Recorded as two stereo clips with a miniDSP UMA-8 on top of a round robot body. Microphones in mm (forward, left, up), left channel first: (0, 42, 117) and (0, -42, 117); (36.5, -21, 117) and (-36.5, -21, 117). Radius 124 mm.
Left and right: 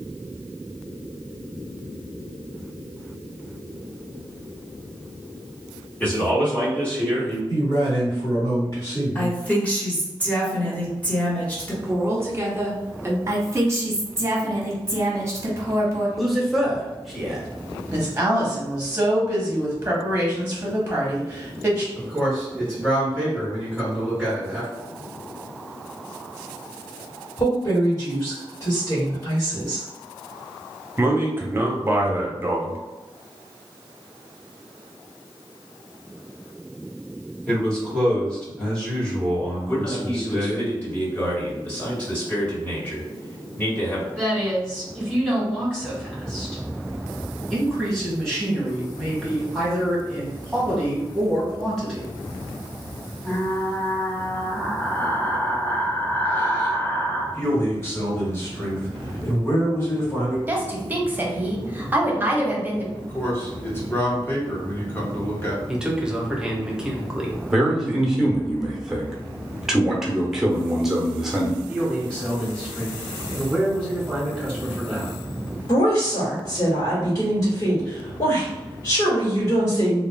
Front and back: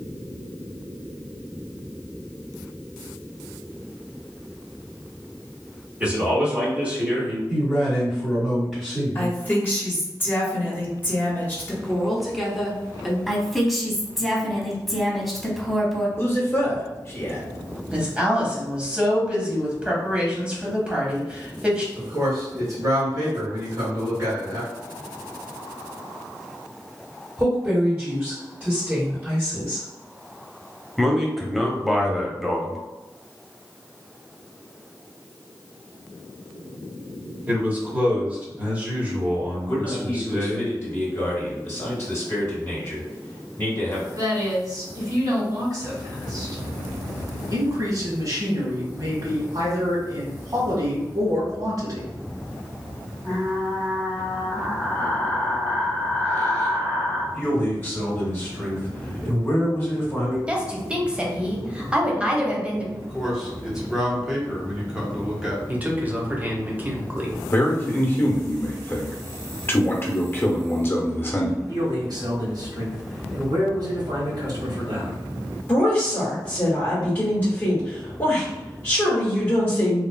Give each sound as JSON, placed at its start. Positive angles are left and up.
{"t": 6.0, "sound": "a man speaking", "azimuth_deg": 130, "distance_m": 1.5}
{"t": 7.5, "sound": "a man speaking", "azimuth_deg": 90, "distance_m": 1.9}
{"t": 9.2, "sound": "a woman speaking", "azimuth_deg": 35, "distance_m": 1.4}
{"t": 11.8, "sound": "a woman speaking", "azimuth_deg": -85, "distance_m": 1.1}
{"t": 13.3, "sound": "a woman speaking", "azimuth_deg": -85, "distance_m": 0.9}
{"t": 16.2, "sound": "a man speaking", "azimuth_deg": 0, "distance_m": 1.2}
{"t": 17.9, "sound": "a woman speaking", "azimuth_deg": -120, "distance_m": 1.1}
{"t": 21.9, "sound": "a man speaking", "azimuth_deg": 170, "distance_m": 2.0}
{"t": 27.4, "sound": "a woman speaking", "azimuth_deg": 125, "distance_m": 1.9}
{"t": 31.0, "sound": "a man speaking", "azimuth_deg": -90, "distance_m": 0.9}
{"t": 37.5, "sound": "a man speaking", "azimuth_deg": 150, "distance_m": 1.6}
{"t": 39.7, "sound": "a man speaking", "azimuth_deg": 35, "distance_m": 1.6}
{"t": 44.1, "sound": "a woman speaking", "azimuth_deg": 175, "distance_m": 2.0}
{"t": 47.5, "sound": "a man speaking", "azimuth_deg": 175, "distance_m": 1.7}
{"t": 53.2, "sound": "frying", "azimuth_deg": 50, "distance_m": 1.8}
{"t": 57.3, "sound": "a man speaking", "azimuth_deg": 45, "distance_m": 1.6}
{"t": 60.5, "sound": "a woman speaking", "azimuth_deg": -125, "distance_m": 0.9}
{"t": 62.9, "sound": "a man speaking", "azimuth_deg": 105, "distance_m": 1.1}
{"t": 65.7, "sound": "a man speaking", "azimuth_deg": -160, "distance_m": 0.9}
{"t": 67.5, "sound": "a man speaking", "azimuth_deg": -10, "distance_m": 1.0}
{"t": 71.7, "sound": "a man speaking", "azimuth_deg": 165, "distance_m": 1.9}
{"t": 75.7, "sound": "a woman speaking", "azimuth_deg": 55, "distance_m": 1.6}